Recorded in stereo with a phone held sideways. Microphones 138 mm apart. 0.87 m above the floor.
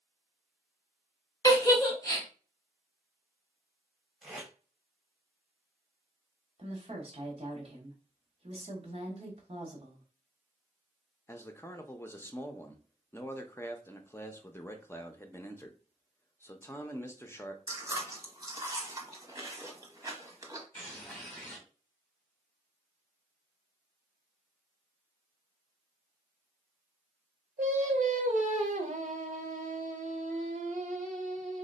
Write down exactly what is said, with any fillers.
From the first I had doubted him. He was so blandly plausible. As the carnival was a small one, no other craft in a class with the Red Cloud had been entered. So Tom and Mister Sharp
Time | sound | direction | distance
1.4 | a giggle | 25° left (ahead or behind) | 1.2 m
4.2 | tape being pulled | centre (ahead or behind) | 1.5 m
6.6 | a woman speaking | 45° right (ahead or behind) | 1.3 m
11.3 | a man speaking | 15° left (ahead or behind) | 0.5 m
17.7 | chewing | 25° right (ahead or behind) | 0.8 m
20.8 | a bird | 10° left (ahead or behind) | 2.5 m
27.6 | singing | 65° right (ahead or behind) | 1.1 m